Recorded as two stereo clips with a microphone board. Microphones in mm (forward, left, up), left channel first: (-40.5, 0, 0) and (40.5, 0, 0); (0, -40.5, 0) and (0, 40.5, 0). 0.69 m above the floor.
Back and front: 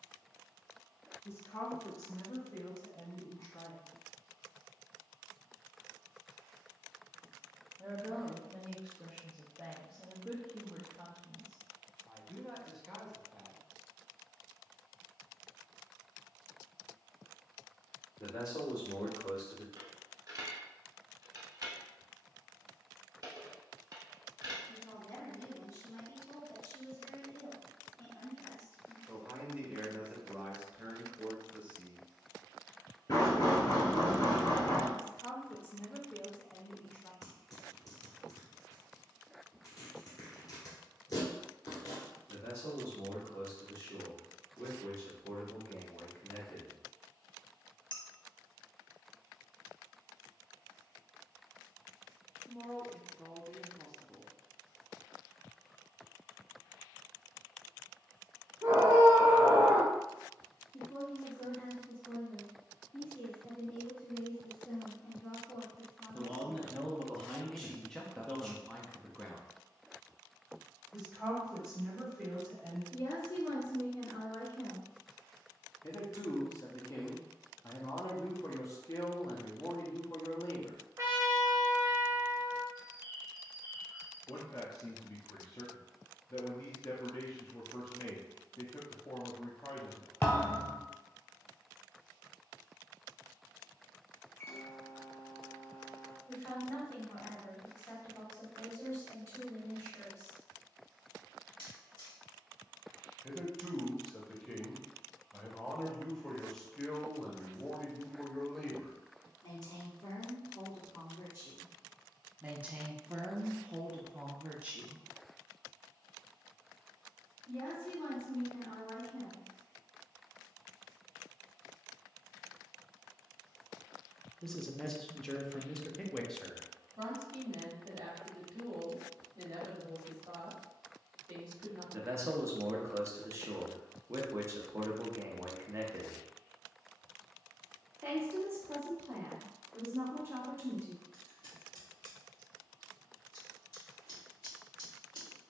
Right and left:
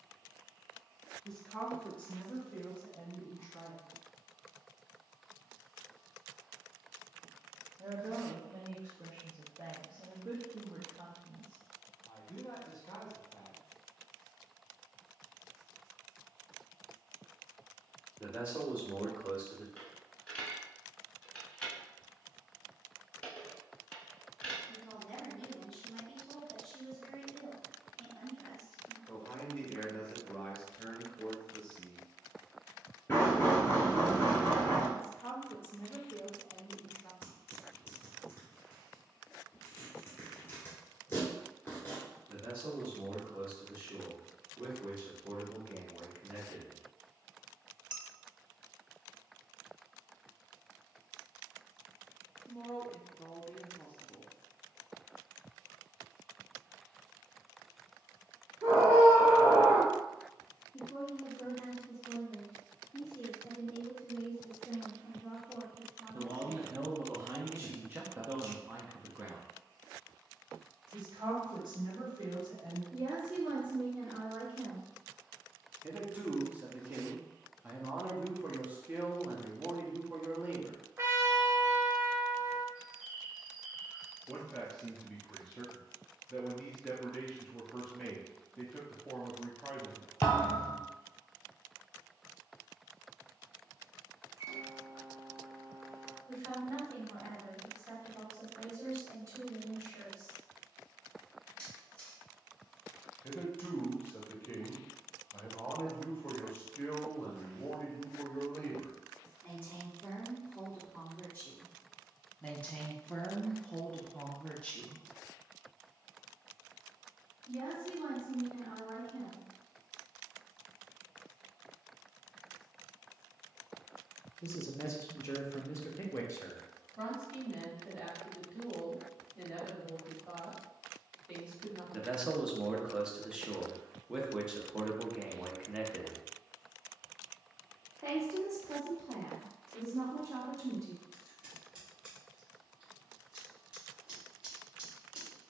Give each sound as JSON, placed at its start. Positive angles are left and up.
{"t": 1.2, "sound": "a woman speaking", "azimuth_deg": -165, "distance_m": 0.7}
{"t": 7.8, "sound": "a woman speaking", "azimuth_deg": 75, "distance_m": 0.7}
{"t": 12.1, "sound": "a man speaking", "azimuth_deg": -85, "distance_m": 0.8}
{"t": 18.2, "sound": "a man speaking", "azimuth_deg": 160, "distance_m": 2.0}
{"t": 19.8, "sound": "a dropped coin", "azimuth_deg": -15, "distance_m": 0.9}
{"t": 24.7, "sound": "a woman speaking", "azimuth_deg": -175, "distance_m": 0.9}
{"t": 29.1, "sound": "a man speaking", "azimuth_deg": -35, "distance_m": 1.0}
{"t": 33.1, "sound": "knocking", "azimuth_deg": -150, "distance_m": 1.6}
{"t": 35.0, "sound": "a woman speaking", "azimuth_deg": -130, "distance_m": 0.7}
{"t": 37.2, "sound": "tearing paper", "azimuth_deg": -150, "distance_m": 1.8}
{"t": 42.3, "sound": "a man speaking", "azimuth_deg": 145, "distance_m": 1.6}
{"t": 47.9, "sound": "dishes clattering", "azimuth_deg": 170, "distance_m": 0.5}
{"t": 52.5, "sound": "a woman speaking", "azimuth_deg": -115, "distance_m": 0.5}
{"t": 58.6, "sound": "a scream", "azimuth_deg": 50, "distance_m": 1.3}
{"t": 60.7, "sound": "a woman speaking", "azimuth_deg": -120, "distance_m": 1.1}
{"t": 66.1, "sound": "a man speaking", "azimuth_deg": 100, "distance_m": 0.9}
{"t": 67.5, "sound": "a man speaking", "azimuth_deg": 105, "distance_m": 0.5}
{"t": 70.9, "sound": "a woman speaking", "azimuth_deg": 85, "distance_m": 1.6}
{"t": 72.9, "sound": "a woman speaking", "azimuth_deg": 160, "distance_m": 1.8}
{"t": 75.8, "sound": "a man speaking", "azimuth_deg": 155, "distance_m": 0.8}
{"t": 81.0, "sound": "a trumpet", "azimuth_deg": 40, "distance_m": 0.6}
{"t": 82.8, "sound": "a bird", "azimuth_deg": 175, "distance_m": 2.0}
{"t": 84.3, "sound": "a man speaking", "azimuth_deg": -175, "distance_m": 0.6}
{"t": 90.2, "sound": "a thud", "azimuth_deg": -135, "distance_m": 0.9}
{"t": 94.4, "sound": "a microwave", "azimuth_deg": 130, "distance_m": 0.6}
{"t": 96.3, "sound": "a woman speaking", "azimuth_deg": 135, "distance_m": 1.9}
{"t": 101.6, "sound": "a camera shutter", "azimuth_deg": -165, "distance_m": 1.4}
{"t": 103.2, "sound": "a man speaking", "azimuth_deg": -105, "distance_m": 0.8}
{"t": 109.4, "sound": "a woman speaking", "azimuth_deg": -145, "distance_m": 1.7}
{"t": 112.4, "sound": "a woman speaking", "azimuth_deg": -40, "distance_m": 0.6}
{"t": 117.5, "sound": "a woman speaking", "azimuth_deg": 120, "distance_m": 1.8}
{"t": 124.4, "sound": "a man speaking", "azimuth_deg": -100, "distance_m": 0.5}
{"t": 127.0, "sound": "a woman speaking", "azimuth_deg": 15, "distance_m": 1.2}
{"t": 131.9, "sound": "a man speaking", "azimuth_deg": 20, "distance_m": 0.7}
{"t": 138.0, "sound": "a woman speaking", "azimuth_deg": 55, "distance_m": 1.1}
{"t": 141.1, "sound": "scissors", "azimuth_deg": 165, "distance_m": 1.7}